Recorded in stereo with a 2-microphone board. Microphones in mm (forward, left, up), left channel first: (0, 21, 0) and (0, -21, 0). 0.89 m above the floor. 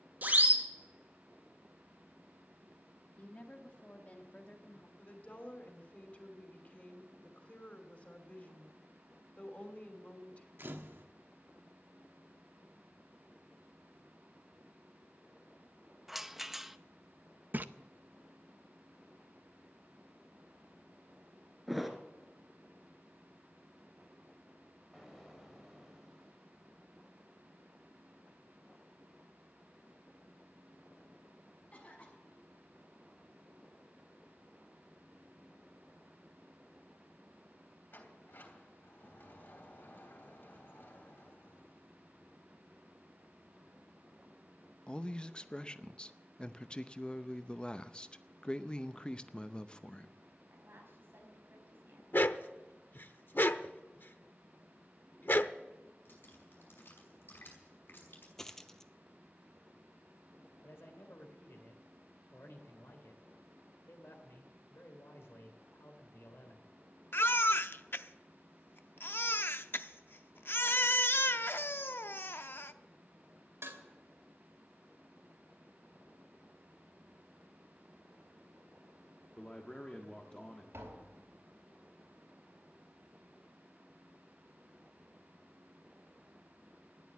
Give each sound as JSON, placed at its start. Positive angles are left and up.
{"t": 0.2, "sound": "a siren", "side_deg": -50, "distance_m": 2.0}
{"t": 3.2, "sound": "a woman speaking", "side_deg": 35, "distance_m": 1.8}
{"t": 5.0, "sound": "a woman speaking", "side_deg": 35, "distance_m": 3.0}
{"t": 10.6, "sound": "a camera shutter", "side_deg": -65, "distance_m": 1.6}
{"t": 16.1, "sound": "a rattle", "side_deg": -5, "distance_m": 0.6}
{"t": 17.5, "sound": "a splash", "side_deg": -50, "distance_m": 0.6}
{"t": 21.7, "sound": "a thud", "side_deg": 0, "distance_m": 1.8}
{"t": 24.9, "sound": "an explosion", "side_deg": 0, "distance_m": 4.0}
{"t": 31.7, "sound": "a cough", "side_deg": 35, "distance_m": 6.0}
{"t": 37.9, "sound": "a sliding door", "side_deg": 55, "distance_m": 3.0}
{"t": 44.9, "sound": "a man speaking", "side_deg": 20, "distance_m": 0.6}
{"t": 50.5, "sound": "a woman speaking", "side_deg": -60, "distance_m": 6.0}
{"t": 52.1, "sound": "a dog barking", "side_deg": 60, "distance_m": 0.7}
{"t": 56.0, "sound": "dripping", "side_deg": 60, "distance_m": 5.5}
{"t": 58.4, "sound": "a dropped coin", "side_deg": 15, "distance_m": 0.9}
{"t": 60.6, "sound": "a man speaking", "side_deg": 80, "distance_m": 3.0}
{"t": 67.1, "sound": "a baby crying", "side_deg": 65, "distance_m": 0.6}
{"t": 73.6, "sound": "dishes clattering", "side_deg": -85, "distance_m": 2.0}
{"t": 79.4, "sound": "a man speaking", "side_deg": 25, "distance_m": 1.3}
{"t": 80.7, "sound": "tapping", "side_deg": -85, "distance_m": 4.0}